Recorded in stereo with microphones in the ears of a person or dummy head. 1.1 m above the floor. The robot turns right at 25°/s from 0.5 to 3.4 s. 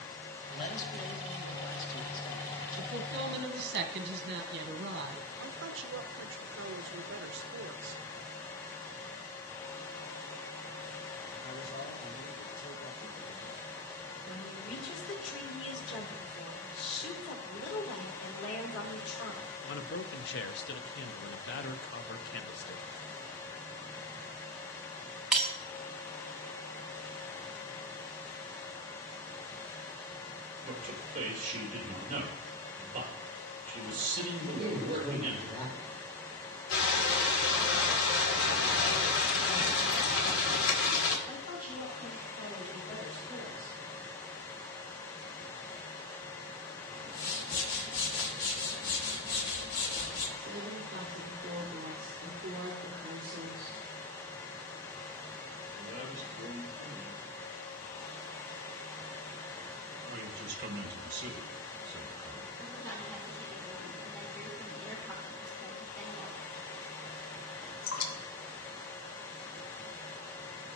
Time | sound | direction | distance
0.5 | a man speaking | 40° left | 2 m
2.8 | a woman speaking | 55° right (ahead or behind) | 1.0 m
5.4 | a woman speaking | 65° right (ahead or behind) | 0.8 m
11.4 | a man speaking | 50° left (ahead or behind) | 1.2 m
14.3 | a woman speaking | 65° left (ahead or behind) | 3 m
19.6 | a man speaking | 55° left (ahead or behind) | 0.7 m
25.3 | breaking glass | 5° right (ahead or behind) | 0.9 m
30.6 | a man speaking | 40° right (ahead or behind) | 2.0 m
34.4 | a man speaking | 25° left (ahead or behind) | 4.5 m
36.7 | crushing | 70° left (ahead or behind) | 2 m
41.3 | a woman speaking | 35° left (ahead or behind) | 4 m
46.9 | a whoosh | 85° left | 2.5 m
50.4 | a woman speaking | 50° right (ahead or behind) | 4 m
55.7 | a man speaking | 45° left (ahead or behind) | 2.5 m
60.1 | a man speaking | 55° right (ahead or behind) | 1.5 m
62.6 | a woman speaking | 15° left (ahead or behind) | 3.5 m
67.8 | dripping | 70° left (ahead or behind) | 2.5 m